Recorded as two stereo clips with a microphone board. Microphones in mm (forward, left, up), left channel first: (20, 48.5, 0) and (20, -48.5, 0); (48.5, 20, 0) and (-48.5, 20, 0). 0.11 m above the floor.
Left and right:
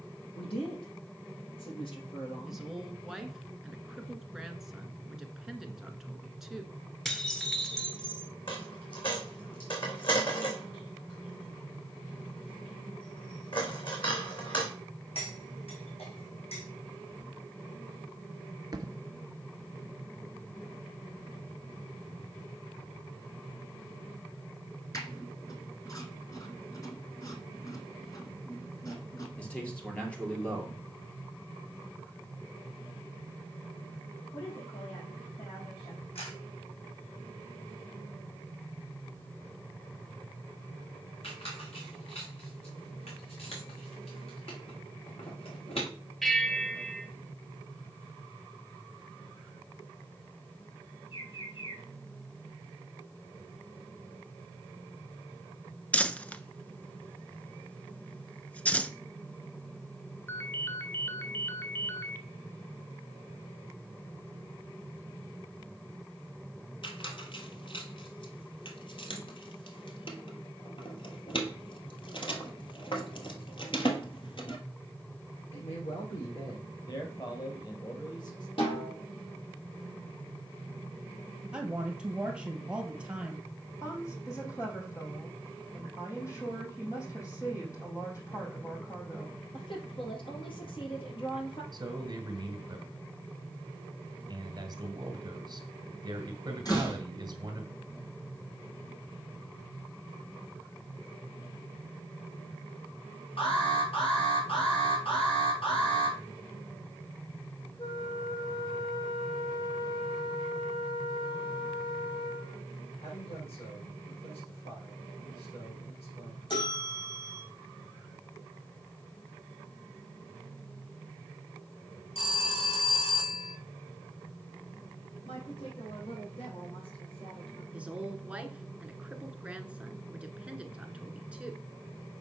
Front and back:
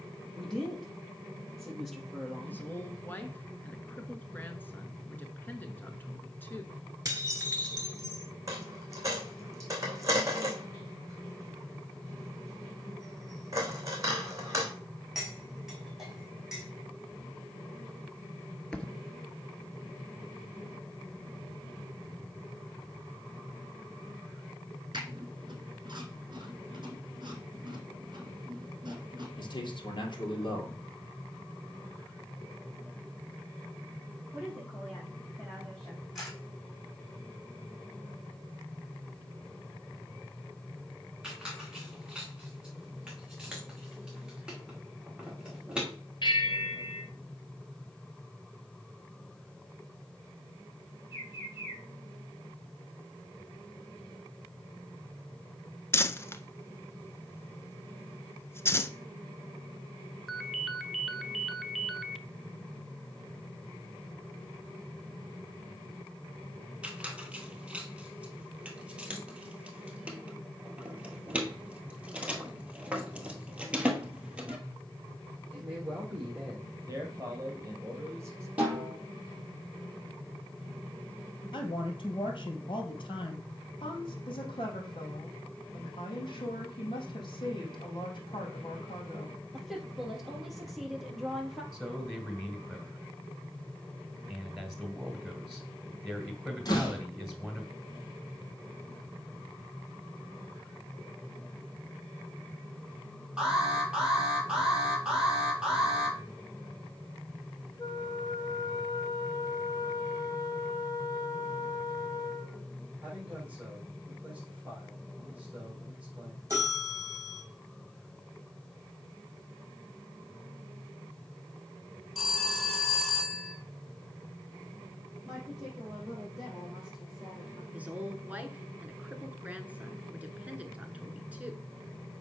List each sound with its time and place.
0.3 s a woman speaking: 85° left, 5 m; by 2.7 s 90° left, 2.5 m
2.5 s a woman speaking: 15° right, 1.2 m
7.0 s dishes clattering: 170° left, 1.1 m
8.5 s a dropped coin: 120° left, 2.5 m
15.2 s cutlery clinking: 95° left, 4 m
18.7 s a thud: 75° right, 1.0 m
24.9 s a squeak: 140° left, 2.5 m
29.4 s a man speaking: 15° left, 2.5 m
34.3 s a woman speaking: 80° left, 4.5 m
36.1 s a camera shutter: 90° left, 6 m
41.2 s a squeak: 100° left, 3 m
46.2 s a bell: straight ahead, 1.3 m
51.1 s a bird: 120° left, 3 m
55.9 s crumpling: 25° left, 0.5 m
60.3 s a ringtone: 95° left, 0.6 m
66.8 s a squeak: 105° left, 1.5 m
75.5 s a man speaking: 105° left, 5 m
76.9 s a man speaking: 125° left, 3 m
78.6 s a snare drum: 105° left, 4 m
81.5 s a woman speaking: 10° right, 2 m
83.8 s a woman speaking: 35° left, 3.5 m
89.5 s a woman speaking: 90° left, 3 m
91.7 s a man speaking: 85° right, 1.9 m
96.7 s a door slam: 45° left, 3 m
103.4 s an alarm: 100° left, 3.5 m
107.8 s a flute: 50° left, 1.2 m
113.0 s a man speaking: 105° left, 6 m
116.5 s a bell: 120° left, 4 m
122.2 s a phone ringing: 90° left, 2 m
125.2 s a woman speaking: 95° left, 4 m
127.7 s a woman speaking: 140° right, 1.1 m